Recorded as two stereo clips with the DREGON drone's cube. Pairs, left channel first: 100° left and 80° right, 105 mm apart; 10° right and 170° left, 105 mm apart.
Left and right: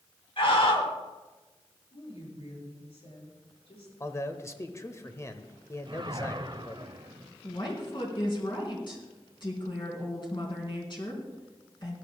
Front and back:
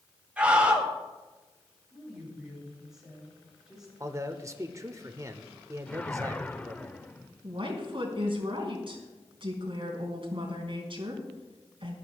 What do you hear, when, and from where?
0.4 s a scream: 90° left, 2.5 m
1.9 s a woman speaking: 80° left, 6.5 m
4.0 s a man speaking: 135° left, 0.9 m
5.9 s a whoosh: 85° right, 0.6 m
7.4 s a woman speaking: 140° left, 3.5 m